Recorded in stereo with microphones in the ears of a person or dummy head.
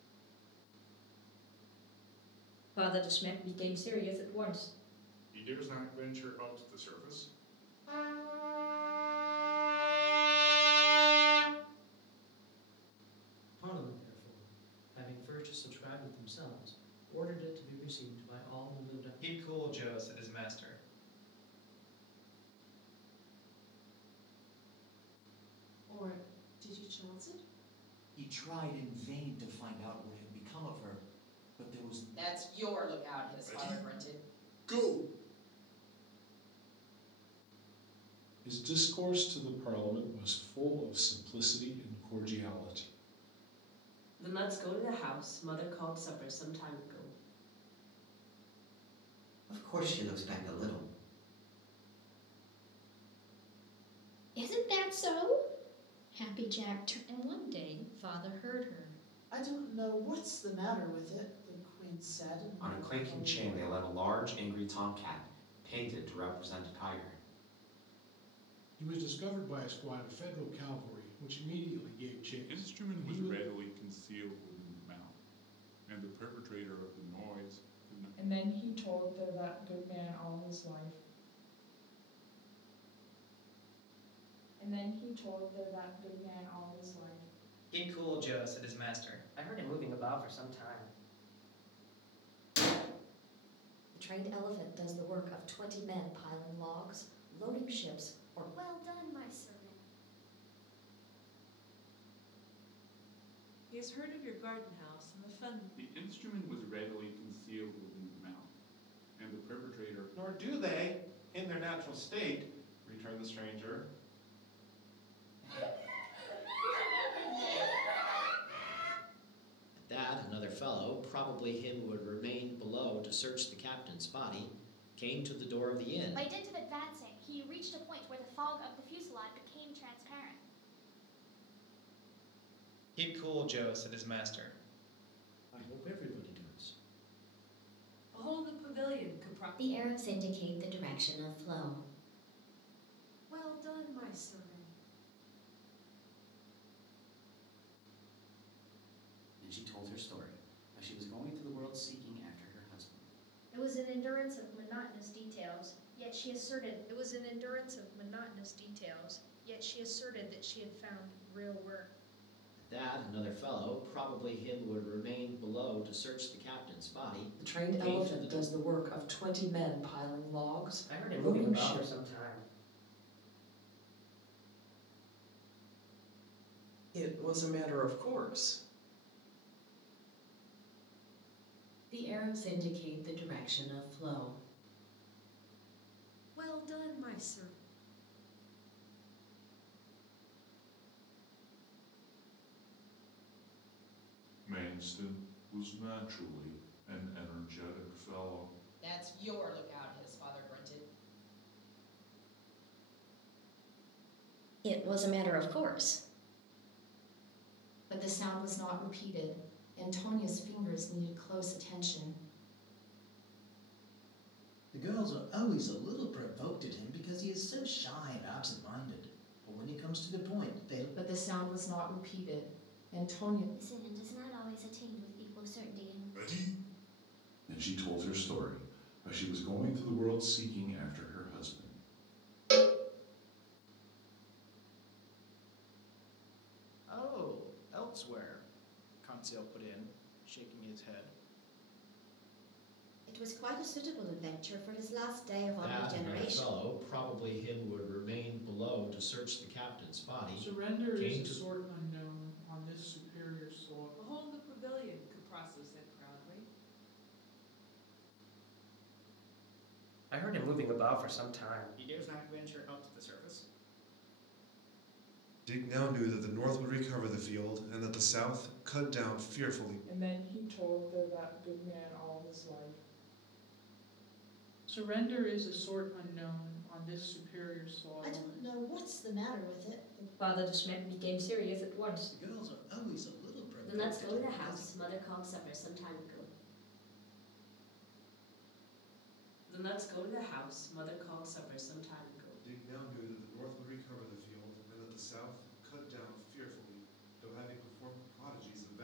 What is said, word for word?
Father De Smet became serious at once. He dares not venture out to the surface. Parliament, therefore, having first subscribed it themselves, ordered it to be received by all who lived up. Keep cool, Joe, said his master. Or did you chance it? He tried in vain to find out what had become of her, but there was... That's your lookout, his father grunted. Go! His discourse to the Parliament was full of simplicity and cordiality. Then let's go to the house. Mother called supper some time ago. Of course she looks back a little. Isn't that so? Happy Jack turned. And one day, Father heard her. I don't know what's the matter with it, the Queen said. On a clanking chain they led a large, angry tomcat, painted to represent a tiger. He was discovered by a squad of federal cavalry, which immediately gave chase. The instrument was readily concealed within the mouth, and the perpetrator of the noise could not. And then he told the, that good man all his life. And then he told the, that good man all his life. Keep cool, Joe, said his master. I heard him moving about for some time. The trained elephant does the work of twenty men piling logs, loading ships, or... Well done, my servant. He has heard of your garden house and the fun... The instrument was readily concealed within the mouth, and the perpetrator... Nor do they, in their natural state, returned the stranger. That another fellow, probably him who had remained below to search the captain's body, came to the door of the inn. By dint of advancing, he reached a point where the fog of the fusillade became transparent. Keep cool, Joe, said his master. I hope everybody does. Behold the pavilion, Capra. The arrows indicate the direction of flow. Well done, my servant. And she told her story, how she was going through the world seeking after her husband. It was an endurance of monotonous details, yet she asserted it was an endurance of monotonous details, yet she asserted that she had found real work. That another fellow, probably him who had remained below to search the captain's body. The trained elephant the does the work of twenty men piling logs. I heard him moving about for some time. It was a matter of course. The arrows indicate the direction of flow. Well done, my servant. Manston was naturally an energetic fellow. That's your lookout, his father grunted. It was a matter of course. But the sound was not repeated. Antonia's fingers needed close attention. The girls are always a little provoked at him because he is so shy and absent-minded. But when he comes to the point, they... But the sound was not repeated. Antonia... This end is not always attained with equal certainty. Ready? And she told her story, how she was going through the world seeking after her husband. Oh, elsewhere, Conseil put in, shaking his head. It was quite a suitable adventure for his last day of honored generation. That fellow, probably him who had remained below to search the captain's body, surrender is a sort unknown on this superior soil. Behold the pavilion, Caprasso said proudly. I heard him moving about for some time. He dares not venture out to the surface. Dick now knew that the North would recover the field, and that the South cut down fearfully. And then he told the, that good man all his life. Surrender is a sort unknown on this superior soil. I don't know what's the matter with it. Father De Smet became serious at once. The girls are always a little provoked. Then let's go to the house. Mother called supper some time ago. Then let's go to the house. Mother called supper some time ago. Dick now knew that the North would recover the field, and that the South cut down fearfully, though having performed prodigies of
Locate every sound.
2.8 s a woman speaking: 45° left (ahead or behind), 0.5 m; by 4.7 s 5° left (ahead or behind), 1.1 m
5.3 s a man speaking: 30° right (ahead or behind), 1.1 m
7.9 s a trumpet: 70° left (ahead or behind), 1.2 m
13.6 s a man speaking: 65° left (ahead or behind), 1.2 m
19.2 s a man speaking: 75° left (ahead or behind), 1.4 m
25.9 s a woman speaking: 60° left (ahead or behind), 0.8 m
28.2 s a man speaking: centre (ahead or behind), 0.7 m
32.2 s a woman speaking: centre (ahead or behind), 1.8 m
33.5 s a man speaking: centre (ahead or behind), 1.9 m
38.5 s a man speaking: centre (ahead or behind), 0.9 m
44.2 s a woman speaking: 10° left (ahead or behind), 1.6 m
49.5 s a man speaking: 25° right (ahead or behind), 1.6 m
54.4 s a woman speaking: 25° left (ahead or behind), 0.7 m
57.1 s a woman speaking: 35° right (ahead or behind), 0.7 m
59.3 s a woman speaking: 10° right (ahead or behind), 1.6 m
62.6 s a man speaking: 5° right (ahead or behind), 2 m
68.8 s a man speaking: 10° right (ahead or behind), 1.0 m
72.3 s a man speaking: 70° right (ahead or behind), 0.6 m
78.2 s a woman speaking: 30° left (ahead or behind), 1.0 m
84.6 s a woman speaking: 25° right (ahead or behind), 1.2 m
87.7 s a man speaking: 70° left (ahead or behind), 1.1 m
89.4 s a man speaking: 10° left (ahead or behind), 1.6 m
92.6 s a gunshot: 55° left (ahead or behind), 0.7 m
94.0 s a woman speaking: 40° right (ahead or behind), 0.8 m
98.5 s a woman speaking: 25° right (ahead or behind), 0.8 m
103.7 s a woman speaking: 60° left (ahead or behind), 0.7 m
105.8 s a man speaking: 20° left (ahead or behind), 2.0 m
110.1 s a man speaking: centre (ahead or behind), 1.5 m
115.4 s a giggle: 20° right (ahead or behind), 1.6 m
118.5 s a bird: 55° left (ahead or behind), 1.0 m
119.8 s a man speaking: 45° left (ahead or behind), 0.5 m
126.2 s a woman speaking: 10° right (ahead or behind), 0.6 m
133.0 s a man speaking: 40° right (ahead or behind), 0.7 m
135.5 s a man speaking: 35° left (ahead or behind), 0.6 m
138.1 s a woman speaking: 80° left, 1.4 m
139.6 s a woman speaking: 40° right (ahead or behind), 0.9 m
143.3 s a woman speaking: 25° right (ahead or behind), 1.0 m
149.4 s a man speaking: 15° right (ahead or behind), 0.9 m
153.5 s a woman speaking: 20° left (ahead or behind), 1.2 m
156.9 s a woman speaking: 55° right (ahead or behind), 0.6 m
162.6 s a man speaking: 55° left (ahead or behind), 0.8 m
167.4 s a woman speaking: 20° right (ahead or behind), 1.2 m
170.9 s a man speaking: 50° right (ahead or behind), 0.8 m
176.9 s a woman speaking: 50° right (ahead or behind), 0.9 m
181.9 s a woman speaking: 30° right (ahead or behind), 1.2 m
186.4 s a woman speaking: 60° left (ahead or behind), 0.5 m
194.4 s a man speaking: 10° right (ahead or behind), 1.2 m
198.8 s a woman speaking: 30° left (ahead or behind), 1.0 m
204.6 s a woman speaking: 35° right (ahead or behind), 0.6 m
207.9 s a woman speaking: 55° left (ahead or behind), 1.1 m
214.7 s a man speaking: 20° left (ahead or behind), 1.1 m
221.0 s a woman speaking: 60° left (ahead or behind), 0.7 m
223.5 s a woman speaking: 5° right (ahead or behind), 0.8 m
226.2 s a man speaking: 40° right (ahead or behind), 0.9 m
227.5 s a man speaking: 20° right (ahead or behind), 0.8 m
232.5 s a cowbell: 55° right (ahead or behind), 0.8 m
236.9 s a man speaking: 75° left (ahead or behind), 0.5 m
243.1 s a woman speaking: 55° right (ahead or behind), 0.5 m
245.5 s a man speaking: 60° left (ahead or behind), 1.4 m
250.4 s a woman speaking: 35° right (ahead or behind), 2 m
254.0 s a woman speaking: 20° left (ahead or behind), 0.9 m
260.1 s a man speaking: 70° right (ahead or behind), 0.7 m
261.8 s a man speaking: 55° right (ahead or behind), 0.7 m
265.5 s a man speaking: 75° right (ahead or behind), 0.7 m
269.9 s a woman speaking: 30° right (ahead or behind), 0.5 m
274.7 s a woman speaking: 5° left (ahead or behind), 0.7 m
278.0 s a woman speaking: 25° left (ahead or behind), 0.9 m
280.2 s a woman speaking: 25° left (ahead or behind), 1.5 m
282.1 s a man speaking: 40° left (ahead or behind), 0.8 m
283.6 s a woman speaking: 75° left (ahead or behind), 0.8 m
289.5 s a woman speaking: 80° left, 1.3 m
292.4 s a man speaking: 25° left (ahead or behind), 1.3 m